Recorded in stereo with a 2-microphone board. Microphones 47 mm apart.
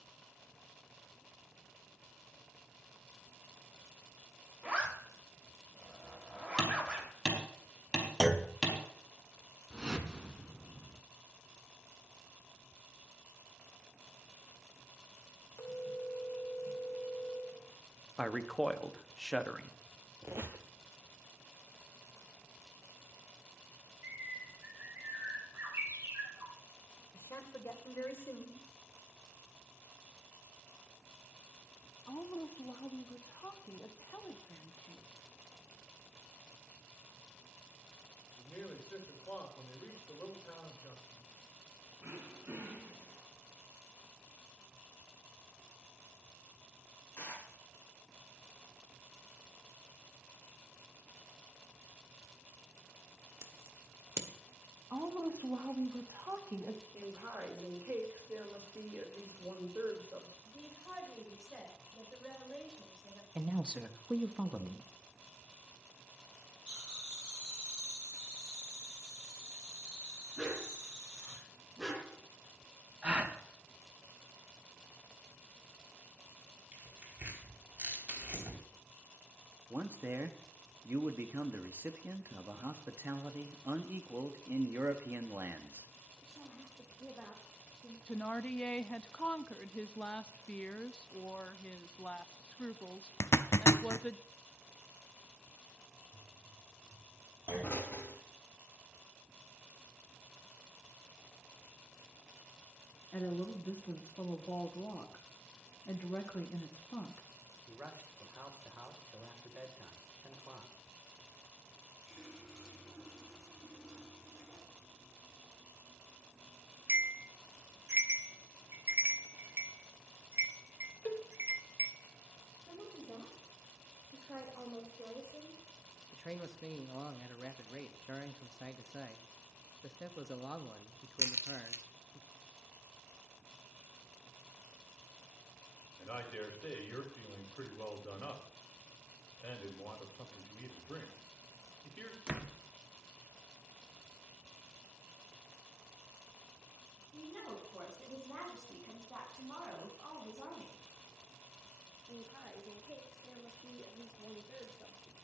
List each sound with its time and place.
4.6 s a zipper: 25° right (ahead or behind), 4 m
6.6 s hammering: centre (ahead or behind), 4.5 m
8.2 s a clunk: centre (ahead or behind), 0.9 m
9.7 s a whoosh: 20° right (ahead or behind), 1.8 m
15.6 s a phone ringing: 85° left, 3 m
18.2 s a man speaking: centre (ahead or behind), 1.0 m
20.2 s a squeak: 60° right (ahead or behind), 1.6 m
24.0 s a bird: 65° right (ahead or behind), 3 m
27.1 s a woman speaking: 65° left (ahead or behind), 2 m
32.1 s a woman speaking: 45° left (ahead or behind), 1.2 m
38.4 s a man speaking: 35° left (ahead or behind), 3 m
42.0 s throat clearing: 55° right (ahead or behind), 4 m
47.2 s a dropped coin: 40° left (ahead or behind), 6 m
53.4 s scissors: 65° right (ahead or behind), 1.5 m
54.9 s a woman speaking: 45° right (ahead or behind), 1.4 m
56.9 s a woman speaking: 50° right (ahead or behind), 3 m
60.4 s a woman speaking: centre (ahead or behind), 6.5 m
63.4 s a man speaking: 20° right (ahead or behind), 1.0 m
66.7 s laughter: 10° right (ahead or behind), 7 m
70.4 s a dog barking: centre (ahead or behind), 4 m
73.0 s a gasp: 25° right (ahead or behind), 1.4 m
76.7 s tearing paper: 40° right (ahead or behind), 5 m
79.7 s a man speaking: 50° right (ahead or behind), 1.1 m
86.2 s a woman speaking: 5° left (ahead or behind), 2.5 m
88.1 s a woman speaking: 25° left (ahead or behind), 0.6 m
93.2 s a zipper: 80° left, 0.6 m
96.1 s a pop: 50° left (ahead or behind), 3.5 m
97.5 s a clunk: 50° right (ahead or behind), 9.5 m
103.1 s a woman speaking: 40° left (ahead or behind), 1.3 m
107.7 s a man speaking: 40° right (ahead or behind), 2.5 m
112.1 s a running tap: 10° right (ahead or behind), 7 m
116.9 s a bell: 70° right (ahead or behind), 0.8 m
121.0 s a cowbell: 35° left (ahead or behind), 1.2 m
122.6 s a woman speaking: 25° right (ahead or behind), 3 m
126.1 s a man speaking: centre (ahead or behind), 0.7 m
131.2 s a crack: 80° right, 1.5 m
136.0 s a man speaking: 35° left (ahead or behind), 3 m
142.3 s a door slam: 25° right (ahead or behind), 1.0 m
147.1 s a woman speaking: 20° right (ahead or behind), 8 m
152.1 s a woman speaking: 10° right (ahead or behind), 1.9 m